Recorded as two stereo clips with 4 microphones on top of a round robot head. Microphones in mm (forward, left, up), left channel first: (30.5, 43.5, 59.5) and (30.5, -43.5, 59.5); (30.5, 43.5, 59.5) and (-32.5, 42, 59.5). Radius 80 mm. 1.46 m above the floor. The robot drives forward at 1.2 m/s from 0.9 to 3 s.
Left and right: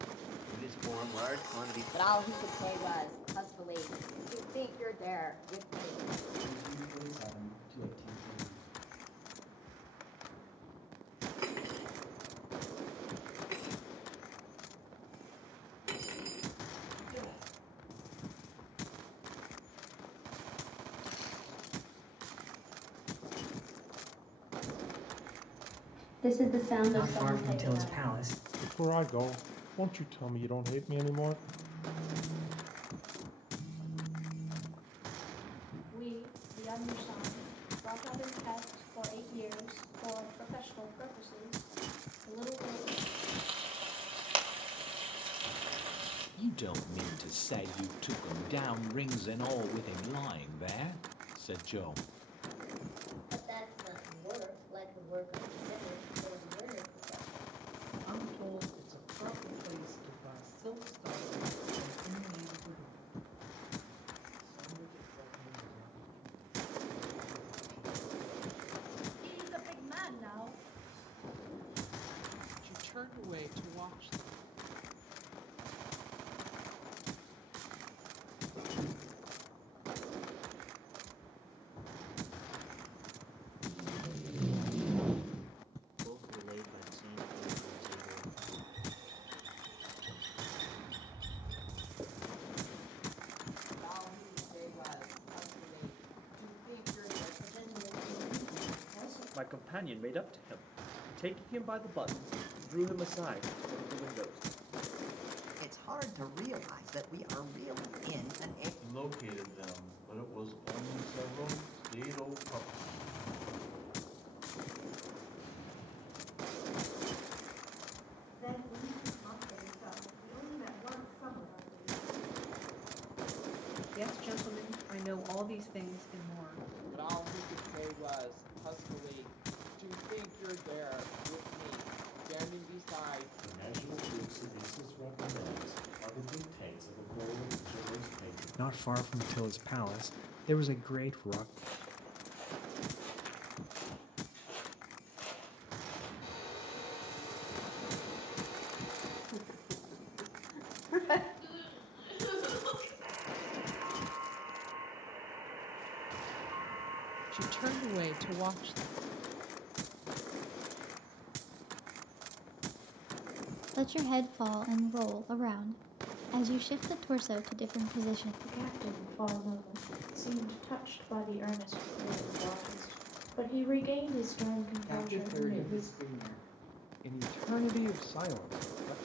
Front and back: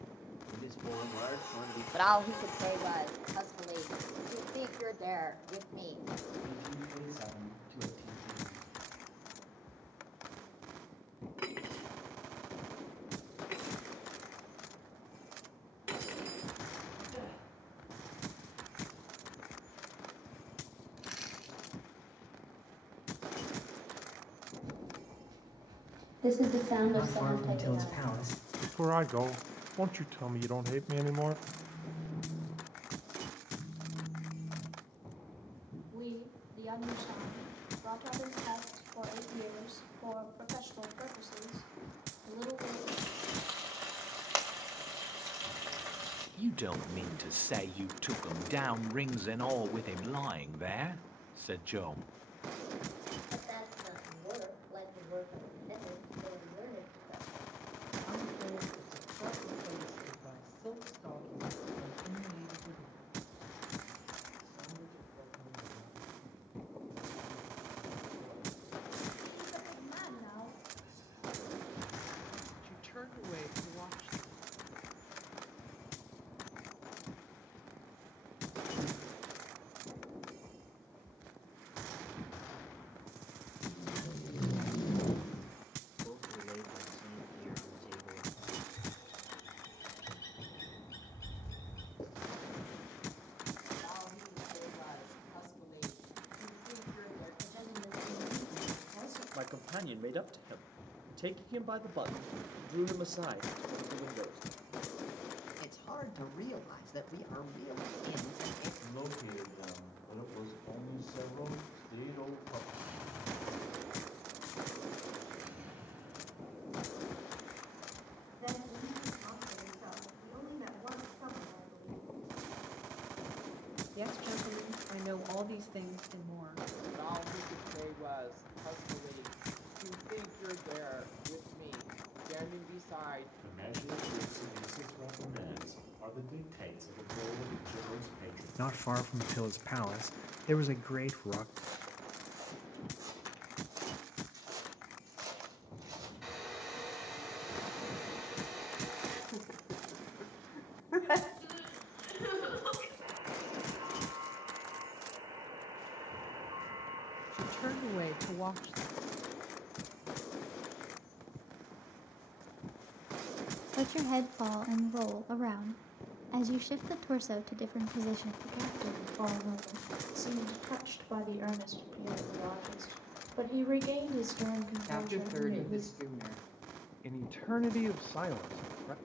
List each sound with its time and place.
0.5 s a man speaking: 15° right, 2 m; by 1.8 s 30° right, 0.9 m
1.9 s a woman speaking: 85° left, 0.7 m; by 6.3 s 155° left, 1.4 m
6.5 s a man speaking: 125° left, 7 m
11.4 s cutlery clinking: 135° right, 0.6 m
17.1 s a gasp: 115° left, 8 m
21.0 s crushing: 95° left, 6 m
24.6 s typing on a keyboard: 175° right, 3.5 m
26.9 s a man speaking: 45° right, 4.5 m
28.6 s a man speaking: 130° left, 0.5 m
31.4 s a phone buzzing: 80° left, 9 m
35.9 s a woman speaking: 165° left, 3 m
42.9 s frying: 120° right, 1.4 m
46.4 s a man speaking: 115° left, 0.7 m
53.3 s a woman speaking: 140° right, 4 m
58.0 s a woman speaking: 95° right, 3 m
64.4 s a man speaking: 140° right, 4.5 m
69.2 s a woman speaking: 15° right, 6 m
70.8 s whispering: 140° left, 8 m
72.6 s a woman speaking: 70° right, 1.3 m
78.5 s a squeak: 145° right, 1.2 m
83.7 s tape being pulled: 15° right, 0.6 m
86.0 s a man speaking: 75° right, 2 m
88.4 s a bird: 50° right, 4.5 m
92.0 s writing: 20° right, 4.5 m
93.8 s a woman speaking: 35° left, 5.5 m
97.4 s a woman speaking: 135° left, 5.5 m
99.3 s a man speaking: 170° right, 1.0 m
105.6 s a man speaking: 35° right, 1.4 m
108.8 s a man speaking: 10° left, 3.5 m
112.7 s an explosion: 120° left, 4 m
118.4 s a woman speaking: 150° left, 7 m
124.0 s a woman speaking: 175° left, 1.6 m
126.9 s a woman speaking: 130° right, 1.3 m
133.4 s a man speaking: 135° left, 5 m
138.6 s a man speaking: 50° left, 0.6 m
141.6 s footsteps: 155° left, 6.5 m; by 146.1 s 165° left, 3.5 m
146.2 s a hair dryer: 95° left, 7.5 m
149.3 s laughter: 50° left, 1.4 m
151.4 s crying: 65° left, 7 m
153.0 s a buzzer: 155° right, 4 m
157.3 s a woman speaking: 65° right, 0.5 m
163.8 s a woman speaking: 135° right, 0.5 m
168.4 s a woman speaking: 150° left, 3 m
174.8 s a woman speaking: 85° left, 1.8 m
177.0 s a man speaking: 65° left, 0.7 m